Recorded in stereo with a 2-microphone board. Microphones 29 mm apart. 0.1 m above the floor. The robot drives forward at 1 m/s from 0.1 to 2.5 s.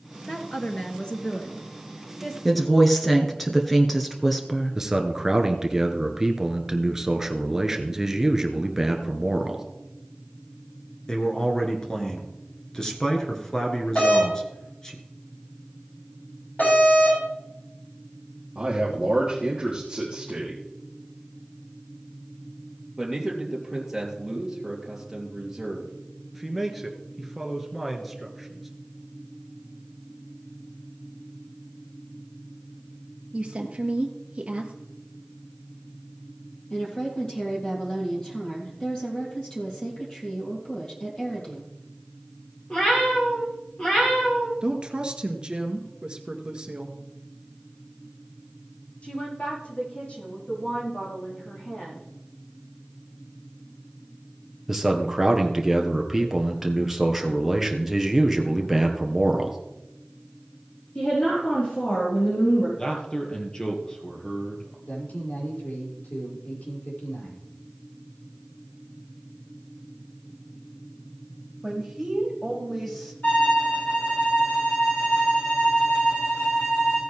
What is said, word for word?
That other man was a villain. His, Its voice sank to the faintest whisper. The sudden crowding together of people into new social relations is usually bad for morals. They were already playing. Despite her flabby resolves, she... I have large interests at stake. But neither did the princess lose her accustomed reserve. If he makes it, he follows my instructions. You sent for me? He asked. In a fragmentary Babylonian charm, there is a reference to a sacred tree or bush at Eridu. Meow! Meow! Don't trust him, Jim, whispered Lucille. She went back to the kitchen with the wine bottle in her hand. The sudden crowding together of people into new social relations is usually bad for morals. He had not gone far when the moon... Laughter and jokes were heard. seventeen ninety-three to eighteen fifty-nine. When he only...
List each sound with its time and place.
0.3 s a woman speaking: 30° left (ahead or behind), 1.7 m; by 2.4 s 20° left (ahead or behind), 2.5 m
2.5 s a woman speaking: 5° left (ahead or behind), 1.4 m
4.8 s a man speaking: 15° right (ahead or behind), 1.2 m
11.1 s a man speaking: 20° left (ahead or behind), 1.6 m
13.9 s a doorbell: 60° left (ahead or behind), 6.5 m
18.6 s a man speaking: 25° right (ahead or behind), 3 m
23.0 s a man speaking: 10° right (ahead or behind), 3 m
26.3 s a man speaking: 5° right (ahead or behind), 1.5 m
33.3 s a woman speaking: 35° right (ahead or behind), 1.6 m
36.7 s a woman speaking: 30° left (ahead or behind), 3.5 m
42.7 s a cat meowing: 30° left (ahead or behind), 5.5 m
44.6 s a woman speaking: 30° right (ahead or behind), 1.3 m
49.0 s a woman speaking: 50° left (ahead or behind), 5 m
54.7 s a man speaking: 10° right (ahead or behind), 1.7 m
61.0 s a woman speaking: 55° left (ahead or behind), 4.5 m
62.8 s a man speaking: 30° left (ahead or behind), 2 m
64.9 s a man speaking: 65° left (ahead or behind), 5 m
71.6 s a woman speaking: 5° left (ahead or behind), 5 m
73.2 s a violin: 80° left, 2.5 m